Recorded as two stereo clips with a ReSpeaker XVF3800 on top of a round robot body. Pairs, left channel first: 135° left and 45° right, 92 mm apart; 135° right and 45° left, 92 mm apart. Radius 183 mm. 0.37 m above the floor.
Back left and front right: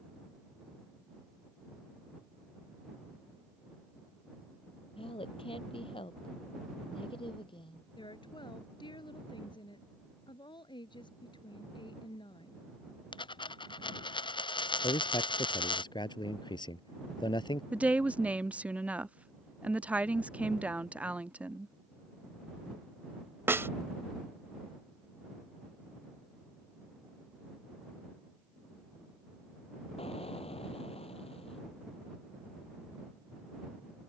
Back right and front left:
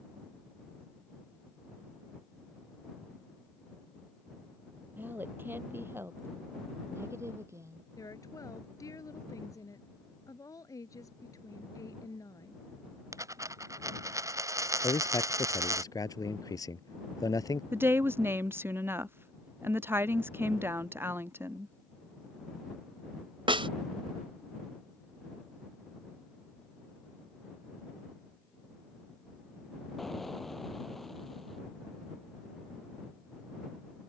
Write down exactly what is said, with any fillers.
Now it can't be helped. Negative again. There are twelve dear little things in it, of all ages between eight and nine. Her respect for Teddy was gradually increasing, though nothing... The day was named soon enough, and the tidings came down to Allington.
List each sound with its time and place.
5.0 s a woman speaking: 115° left; by 7.8 s 105° left
8.0 s a woman speaking: 170° left
13.1 s a dropped coin: 100° left
14.8 s a man speaking: 175° left
17.7 s a woman speaking: 15° left
23.5 s a snare drum: 20° left
30.0 s an explosion: 135° left